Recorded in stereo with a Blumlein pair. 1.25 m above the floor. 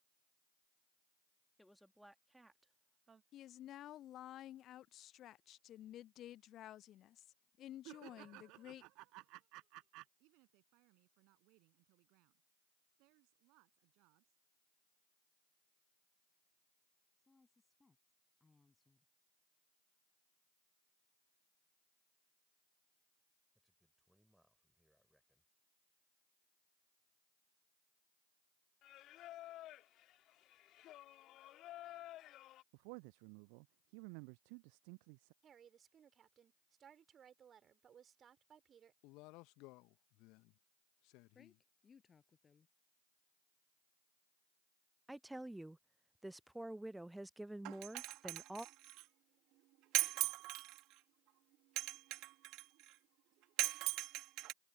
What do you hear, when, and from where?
1.6 s a woman speaking: 5° left; by 3.2 s 20° right
3.3 s a woman speaking: 30° left
7.8 s laughter: 40° right
10.2 s a woman speaking: 40° right
17.2 s a woman speaking: 10° left
23.6 s a man speaking: straight ahead
28.8 s singing: 35° left
32.7 s a man speaking: 45° right
35.4 s a woman speaking: 25° right
39.0 s a man speaking: 40° left
41.4 s a woman speaking: 20° left
45.1 s a woman speaking: 5° right
47.6 s a doorbell: 40° right